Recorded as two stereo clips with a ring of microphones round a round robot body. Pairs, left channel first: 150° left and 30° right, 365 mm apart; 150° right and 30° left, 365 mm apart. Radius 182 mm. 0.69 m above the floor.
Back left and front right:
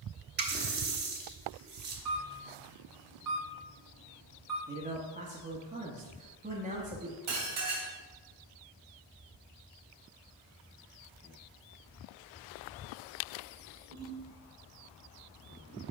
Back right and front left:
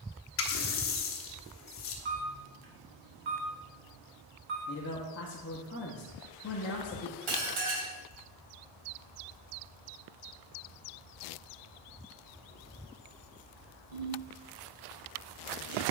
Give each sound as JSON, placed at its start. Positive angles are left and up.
{"t": 0.4, "sound": "a running tap", "azimuth_deg": -95, "distance_m": 0.9}
{"t": 2.0, "sound": "a camera shutter", "azimuth_deg": 15, "distance_m": 1.9}
{"t": 4.7, "sound": "a man speaking", "azimuth_deg": -95, "distance_m": 0.8}
{"t": 7.3, "sound": "dishes clattering", "azimuth_deg": 15, "distance_m": 3.0}
{"t": 13.9, "sound": "a ringtone", "azimuth_deg": 25, "distance_m": 2.0}